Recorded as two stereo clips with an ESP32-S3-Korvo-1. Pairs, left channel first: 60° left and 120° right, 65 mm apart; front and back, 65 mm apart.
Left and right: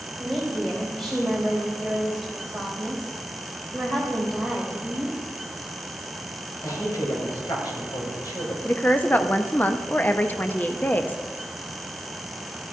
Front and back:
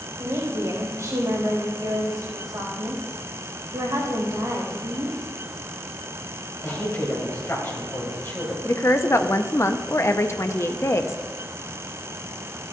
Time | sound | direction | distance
0.2 | a woman speaking | 145° left | 3.5 m
6.6 | a woman speaking | 50° left | 4 m
8.7 | a woman speaking | 10° left | 0.6 m